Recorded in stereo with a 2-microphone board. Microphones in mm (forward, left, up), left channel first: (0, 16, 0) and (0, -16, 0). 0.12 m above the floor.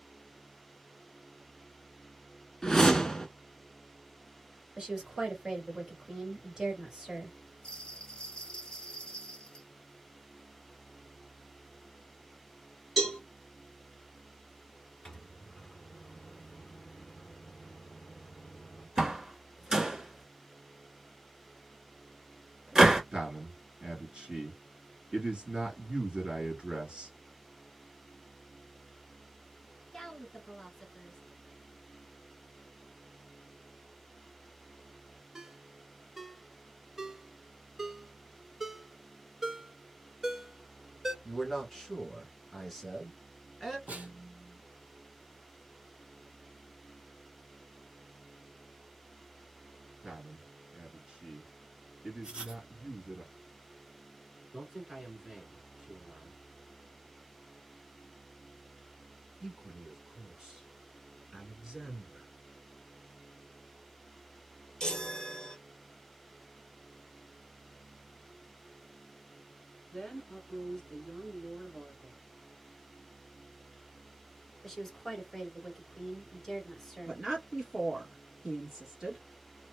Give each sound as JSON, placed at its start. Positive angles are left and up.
{"t": 2.6, "sound": "a whoosh", "side_deg": 15, "distance_m": 0.6}
{"t": 4.8, "sound": "a woman speaking", "side_deg": -20, "distance_m": 1.6}
{"t": 7.6, "sound": "a bell", "side_deg": 30, "distance_m": 0.7}
{"t": 13.0, "sound": "a cowbell", "side_deg": -5, "distance_m": 1.8}
{"t": 15.1, "sound": "a microwave", "side_deg": 20, "distance_m": 0.9}
{"t": 19.0, "sound": "a door slam", "side_deg": -20, "distance_m": 0.9}
{"t": 23.1, "sound": "a man speaking", "side_deg": -30, "distance_m": 2.0}
{"t": 29.9, "sound": "a woman speaking", "side_deg": 10, "distance_m": 1.3}
{"t": 35.4, "sound": "a ringtone", "side_deg": -15, "distance_m": 0.5}
{"t": 41.2, "sound": "a man speaking", "side_deg": 5, "distance_m": 1.1}
{"t": 43.9, "sound": "a snare drum", "side_deg": -60, "distance_m": 1.0}
{"t": 50.0, "sound": "a man speaking", "side_deg": -30, "distance_m": 1.9}
{"t": 52.2, "sound": "writing", "side_deg": -30, "distance_m": 1.3}
{"t": 54.5, "sound": "a man speaking", "side_deg": -15, "distance_m": 1.8}
{"t": 59.4, "sound": "a man speaking", "side_deg": -20, "distance_m": 1.4}
{"t": 64.8, "sound": "a chime", "side_deg": 25, "distance_m": 0.9}
{"t": 69.9, "sound": "a woman speaking", "side_deg": 10, "distance_m": 1.4}
{"t": 74.6, "sound": "a woman speaking", "side_deg": 5, "distance_m": 1.3}
{"t": 77.1, "sound": "a woman speaking", "side_deg": -15, "distance_m": 1.4}